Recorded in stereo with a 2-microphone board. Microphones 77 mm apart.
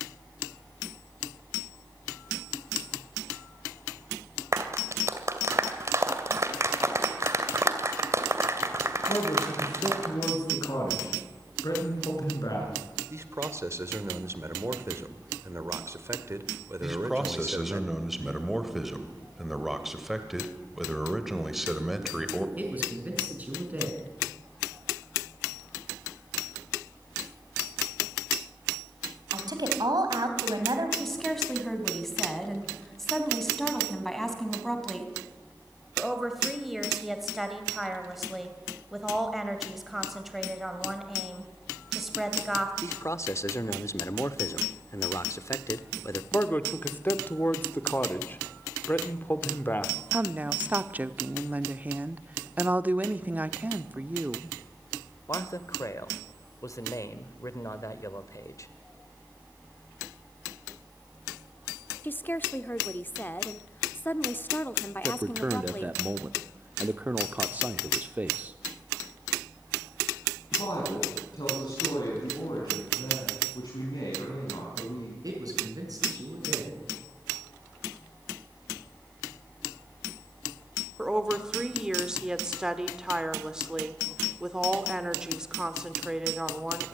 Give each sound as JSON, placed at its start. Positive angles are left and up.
{"t": 4.5, "sound": "a clap", "side_deg": -40, "distance_m": 1.8}
{"t": 9.1, "sound": "a man speaking", "side_deg": 55, "distance_m": 6.0}
{"t": 13.1, "sound": "a man speaking", "side_deg": -35, "distance_m": 1.5}
{"t": 16.8, "sound": "a man speaking", "side_deg": -5, "distance_m": 1.9}
{"t": 22.6, "sound": "a man speaking", "side_deg": -20, "distance_m": 5.0}
{"t": 29.3, "sound": "a woman speaking", "side_deg": -60, "distance_m": 3.5}
{"t": 31.0, "sound": "a woman speaking", "side_deg": 5, "distance_m": 3.5}
{"t": 36.0, "sound": "a woman speaking", "side_deg": 0, "distance_m": 2.5}
{"t": 42.8, "sound": "a man speaking", "side_deg": 40, "distance_m": 1.0}
{"t": 46.3, "sound": "a man speaking", "side_deg": 25, "distance_m": 1.1}
{"t": 50.1, "sound": "a woman speaking", "side_deg": -20, "distance_m": 0.7}
{"t": 55.3, "sound": "a man speaking", "side_deg": 45, "distance_m": 1.3}
{"t": 62.0, "sound": "a woman speaking", "side_deg": 25, "distance_m": 0.8}
{"t": 65.0, "sound": "a man speaking", "side_deg": -20, "distance_m": 0.7}
{"t": 70.5, "sound": "a woman speaking", "side_deg": 70, "distance_m": 5.0}
{"t": 75.2, "sound": "a man speaking", "side_deg": -50, "distance_m": 6.0}
{"t": 81.0, "sound": "a woman speaking", "side_deg": -10, "distance_m": 1.5}